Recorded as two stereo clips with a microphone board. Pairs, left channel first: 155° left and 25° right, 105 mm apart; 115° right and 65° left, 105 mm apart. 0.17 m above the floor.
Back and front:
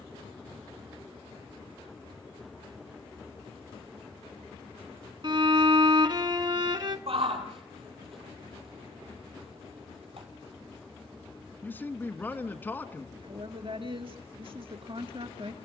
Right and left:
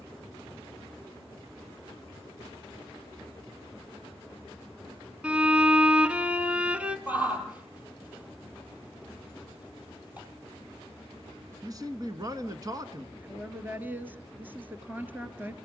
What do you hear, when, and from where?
5.2 s a violin: 5° right, 0.9 m
7.1 s a shout: 5° right, 5 m
11.6 s a man speaking: 95° left, 1.5 m
13.2 s a woman speaking: 5° right, 2.5 m